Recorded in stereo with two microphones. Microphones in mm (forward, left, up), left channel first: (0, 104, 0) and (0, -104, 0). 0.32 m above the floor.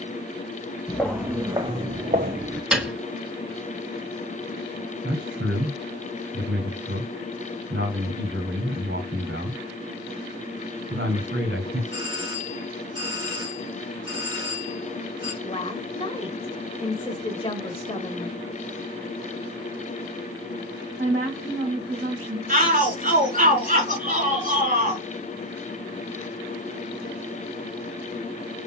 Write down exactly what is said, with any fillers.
That's true, admitted Phil, nodding eagerly and walking down. But I'm afraid I can't. Well, thanks, insisted Jumper stubbornly. I'm acting on your presumption. Ow! Ow! Ow! Ow! Ow! Ow!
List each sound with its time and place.
0.9 s footsteps: 5° left (ahead or behind), 1.2 m; by 2.6 s 55° right (ahead or behind), 1.3 m
2.7 s a piano: 5° right (ahead or behind), 1.3 m
5.0 s a man speaking: 65° right (ahead or behind), 2.5 m
11.9 s a doorbell: 25° right (ahead or behind), 5.5 m
15.4 s a woman speaking: 25° left (ahead or behind), 1.4 m
21.0 s a woman speaking: 40° right (ahead or behind), 3 m
22.5 s a shout: 40° right (ahead or behind), 3.5 m